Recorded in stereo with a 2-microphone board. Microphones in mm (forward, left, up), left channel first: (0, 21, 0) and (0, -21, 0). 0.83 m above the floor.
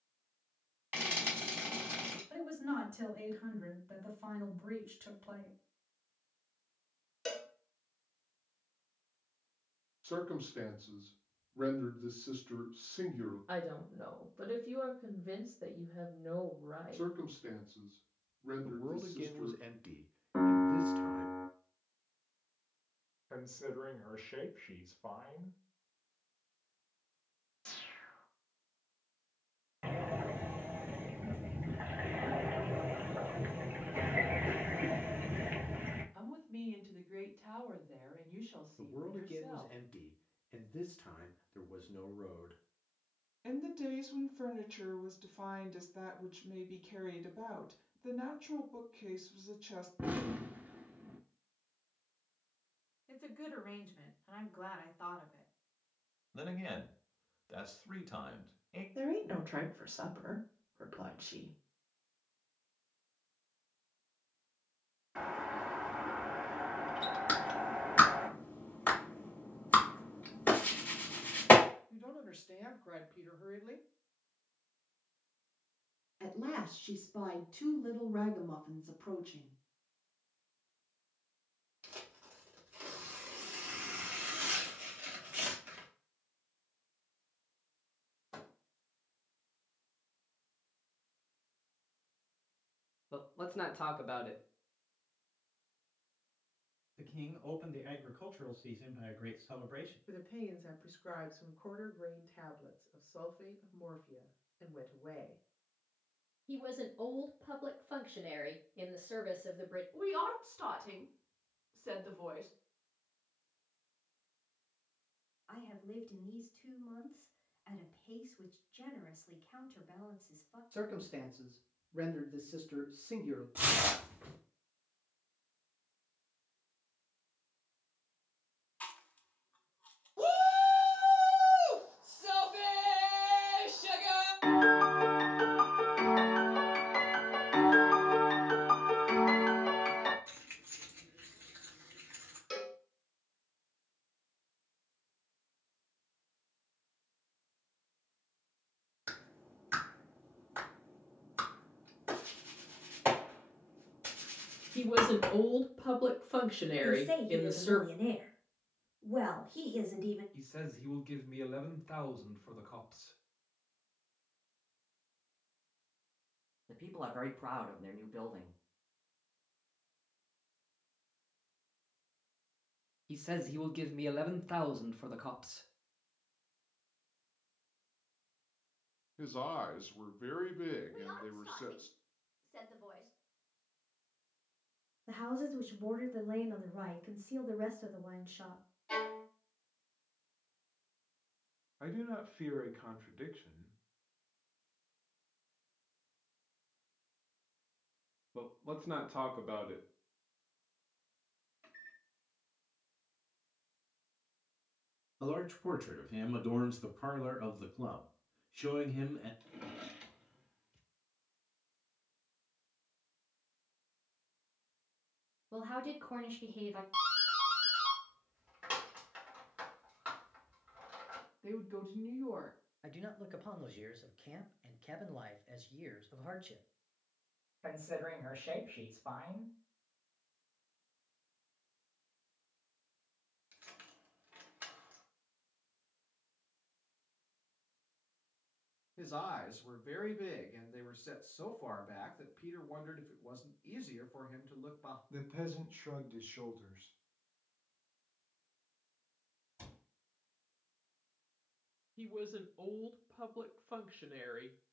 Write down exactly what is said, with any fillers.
But it was not till eight hundred that the final breach took place. Circumstances rendered this sister singular. I don't know, but if you are convinced that you have no right. Circumstances rendered the world this again sister was empty, and this time. Considering her shape, she's fine. Come with me into the great tower there, and you shall see for yourself. The world again was empty, and this time there was no road. In the days when furniture was defined as that which may be carried about, the natural bookcase was a chest. It's a good arrangement, and I'm glad I thought of it. Then again, that's three times. Ain't there ain't no tripe for supper, replied she. You don't understand, cried Peter hurriedly. At last she spied two little ragamuffins approaching. But let's not talk about it. The king opened the agricultural season by a great celebration. For the pains I prescribed some quarter grain tablets of sulfate of morphia and went away. He was an old public functionary in the service of the Brit. We aren't starting, said the voice. I have lived in these two months at a pace which generously counterbalances fu- Circumstances rendered this sister singularly. Woo! Selfish sugar! He was an old public functionary. They say he in is the a millionaire. Well, he isn't even. He says he will give me eleven thousand for the copse. The people are very proud of their new building. He says he will give me eleven thousand for the copse. His eyes were very big, we and they were starting, set. Said the voice. The houses which border the lane on the right conceal the rest of the wine shop. I do not fear a contradiction. But let's not talk about it. A large portrait of him adorns the parlor of the club, showing him at Well, how did Cornish behave? They would go to New York. I do not look upon those years of camp and cabin life as years of hardship. Considering her shape, she's fine. His eyes were very big, and they were set so far back that Peter wondered if it wasn't easier for him to look behind. The peasant shrugged his shoulders. He was an old public functionary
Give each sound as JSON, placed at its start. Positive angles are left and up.
{"t": 0.9, "sound": "frying", "side_deg": -65, "distance_m": 2.0}
{"t": 2.3, "sound": "a woman speaking", "side_deg": -70, "distance_m": 2.5}
{"t": 7.2, "sound": "a cowbell", "side_deg": 10, "distance_m": 0.8}
{"t": 10.0, "sound": "a man speaking", "side_deg": -50, "distance_m": 1.6}
{"t": 13.5, "sound": "a woman speaking", "side_deg": -65, "distance_m": 1.0}
{"t": 16.9, "sound": "a man speaking", "side_deg": -50, "distance_m": 1.9}
{"t": 18.6, "sound": "a man speaking", "side_deg": -30, "distance_m": 0.5}
{"t": 20.3, "sound": "a piano", "side_deg": 0, "distance_m": 1.6}
{"t": 23.3, "sound": "a man speaking", "side_deg": 5, "distance_m": 0.9}
{"t": 27.6, "sound": "a whoosh", "side_deg": 20, "distance_m": 1.2}
{"t": 29.8, "sound": "breathing", "side_deg": -50, "distance_m": 0.7}
{"t": 36.1, "sound": "a woman speaking", "side_deg": -65, "distance_m": 2.0}
{"t": 38.8, "sound": "a man speaking", "side_deg": 25, "distance_m": 0.7}
{"t": 43.4, "sound": "a woman speaking", "side_deg": -25, "distance_m": 1.7}
{"t": 50.0, "sound": "an explosion", "side_deg": -40, "distance_m": 0.5}
{"t": 53.1, "sound": "a woman speaking", "side_deg": 35, "distance_m": 1.2}
{"t": 56.3, "sound": "a man speaking", "side_deg": -5, "distance_m": 0.9}
{"t": 59.0, "sound": "a woman speaking", "side_deg": -60, "distance_m": 1.3}
{"t": 65.2, "sound": "a doorbell", "side_deg": -20, "distance_m": 2.0}
{"t": 67.3, "sound": "a clap", "side_deg": 45, "distance_m": 1.2}
{"t": 71.9, "sound": "a man speaking", "side_deg": 25, "distance_m": 1.2}
{"t": 76.2, "sound": "a woman speaking", "side_deg": 20, "distance_m": 1.4}
{"t": 81.8, "sound": "tearing paper", "side_deg": -50, "distance_m": 1.2}
{"t": 88.3, "sound": "a microwave", "side_deg": 0, "distance_m": 1.6}
{"t": 93.1, "sound": "a man speaking", "side_deg": 30, "distance_m": 0.7}
{"t": 97.0, "sound": "a man speaking", "side_deg": -65, "distance_m": 2.5}
{"t": 100.1, "sound": "a woman speaking", "side_deg": 35, "distance_m": 1.1}
{"t": 106.5, "sound": "a woman speaking", "side_deg": -40, "distance_m": 1.2}
{"t": 109.9, "sound": "a woman speaking", "side_deg": -70, "distance_m": 2.5}
{"t": 115.5, "sound": "a woman speaking", "side_deg": 30, "distance_m": 1.5}
{"t": 120.7, "sound": "a man speaking", "side_deg": -40, "distance_m": 1.1}
{"t": 123.5, "sound": "tearing paper", "side_deg": -40, "distance_m": 1.4}
{"t": 128.8, "sound": "chewing", "side_deg": 35, "distance_m": 0.6}
{"t": 130.2, "sound": "a shout", "side_deg": -35, "distance_m": 1.1}
{"t": 134.4, "sound": "a piano", "side_deg": 15, "distance_m": 0.9}
{"t": 140.3, "sound": "keys jangling", "side_deg": -70, "distance_m": 0.9}
{"t": 142.5, "sound": "a cowbell", "side_deg": -15, "distance_m": 1.1}
{"t": 149.1, "sound": "a clap", "side_deg": -65, "distance_m": 1.9}
{"t": 154.8, "sound": "a woman speaking", "side_deg": -5, "distance_m": 1.6}
{"t": 156.8, "sound": "a woman speaking", "side_deg": -65, "distance_m": 2.5}
{"t": 160.3, "sound": "a man speaking", "side_deg": 20, "distance_m": 1.6}
{"t": 166.7, "sound": "a man speaking", "side_deg": -30, "distance_m": 0.7}
{"t": 173.1, "sound": "a man speaking", "side_deg": -20, "distance_m": 0.7}
{"t": 179.2, "sound": "a man speaking", "side_deg": 40, "distance_m": 0.6}
{"t": 180.9, "sound": "a woman speaking", "side_deg": 15, "distance_m": 1.5}
{"t": 185.1, "sound": "a woman speaking", "side_deg": -65, "distance_m": 1.3}
{"t": 188.9, "sound": "a violin", "side_deg": 20, "distance_m": 0.8}
{"t": 191.8, "sound": "a man speaking", "side_deg": -30, "distance_m": 0.7}
{"t": 198.3, "sound": "a man speaking", "side_deg": -30, "distance_m": 0.6}
{"t": 201.6, "sound": "a microwave", "side_deg": -70, "distance_m": 2.5}
{"t": 205.2, "sound": "a man speaking", "side_deg": -10, "distance_m": 1.4}
{"t": 209.4, "sound": "a drawer", "side_deg": -25, "distance_m": 0.9}
{"t": 215.5, "sound": "a woman speaking", "side_deg": -50, "distance_m": 0.9}
{"t": 216.9, "sound": "a doorbell", "side_deg": -35, "distance_m": 1.8}
{"t": 221.4, "sound": "a woman speaking", "side_deg": -60, "distance_m": 1.3}
{"t": 222.8, "sound": "a man speaking", "side_deg": -20, "distance_m": 0.6}
{"t": 227.6, "sound": "a man speaking", "side_deg": -50, "distance_m": 1.6}
{"t": 233.5, "sound": "keys jangling", "side_deg": -45, "distance_m": 0.8}
{"t": 239.0, "sound": "a man speaking", "side_deg": 45, "distance_m": 0.9}
{"t": 245.1, "sound": "a man speaking", "side_deg": -45, "distance_m": 1.0}
{"t": 249.6, "sound": "a cupboard door", "side_deg": -75, "distance_m": 2.5}
{"t": 252.0, "sound": "a woman speaking", "side_deg": -40, "distance_m": 0.6}